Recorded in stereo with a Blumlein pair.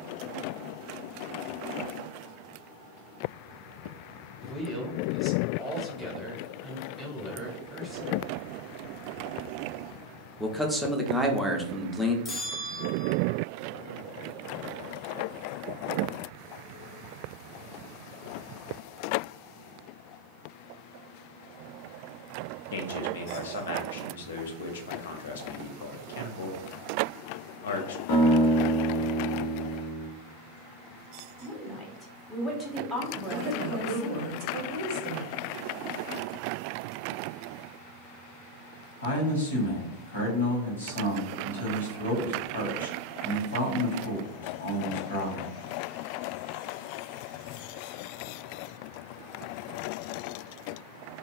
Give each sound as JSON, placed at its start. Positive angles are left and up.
{"t": 4.4, "sound": "a man speaking", "azimuth_deg": 0, "distance_m": 1.0}
{"t": 10.4, "sound": "a man speaking", "azimuth_deg": 0, "distance_m": 0.6}
{"t": 12.2, "sound": "a bell", "azimuth_deg": 20, "distance_m": 0.8}
{"t": 22.7, "sound": "a man speaking", "azimuth_deg": 60, "distance_m": 0.5}
{"t": 28.1, "sound": "a guitar", "azimuth_deg": 50, "distance_m": 0.8}
{"t": 31.4, "sound": "a woman speaking", "azimuth_deg": 20, "distance_m": 1.0}
{"t": 33.1, "sound": "a woman speaking", "azimuth_deg": -45, "distance_m": 0.7}
{"t": 39.0, "sound": "a man speaking", "azimuth_deg": 70, "distance_m": 1.1}